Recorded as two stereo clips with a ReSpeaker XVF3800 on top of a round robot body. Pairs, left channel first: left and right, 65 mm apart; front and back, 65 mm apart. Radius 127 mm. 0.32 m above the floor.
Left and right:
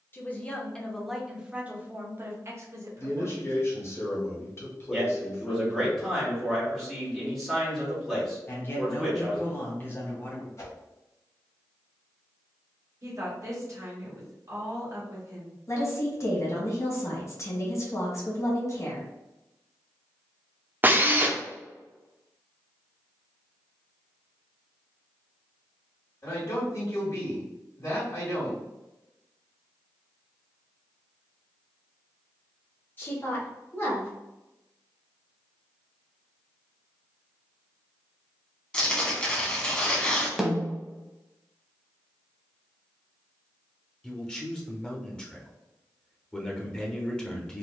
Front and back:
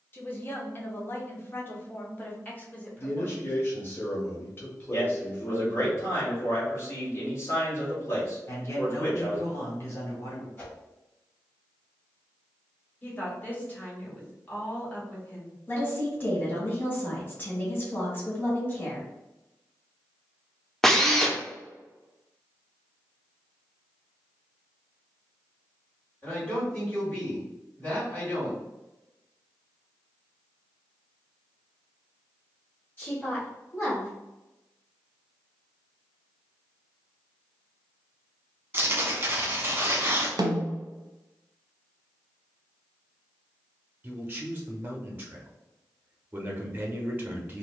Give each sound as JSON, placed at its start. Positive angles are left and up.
{"t": 0.1, "sound": "a woman speaking", "azimuth_deg": 45, "distance_m": 1.2}
{"t": 3.0, "sound": "a man speaking", "azimuth_deg": 50, "distance_m": 1.6}
{"t": 4.9, "sound": "a man speaking", "azimuth_deg": -5, "distance_m": 1.7}
{"t": 8.5, "sound": "a man speaking", "azimuth_deg": 40, "distance_m": 1.7}
{"t": 10.6, "sound": "a whoosh", "azimuth_deg": 55, "distance_m": 1.9}
{"t": 13.0, "sound": "a woman speaking", "azimuth_deg": -60, "distance_m": 1.8}
{"t": 15.7, "sound": "a woman speaking", "azimuth_deg": 55, "distance_m": 2.0}
{"t": 20.8, "sound": "a drill", "azimuth_deg": -80, "distance_m": 0.9}
{"t": 26.2, "sound": "a man speaking", "azimuth_deg": 70, "distance_m": 2.0}
{"t": 33.0, "sound": "a woman speaking", "azimuth_deg": 45, "distance_m": 1.5}
{"t": 38.7, "sound": "tearing paper", "azimuth_deg": 150, "distance_m": 1.5}
{"t": 40.4, "sound": "a snare drum", "azimuth_deg": 180, "distance_m": 0.7}
{"t": 44.0, "sound": "a man speaking", "azimuth_deg": 155, "distance_m": 0.9}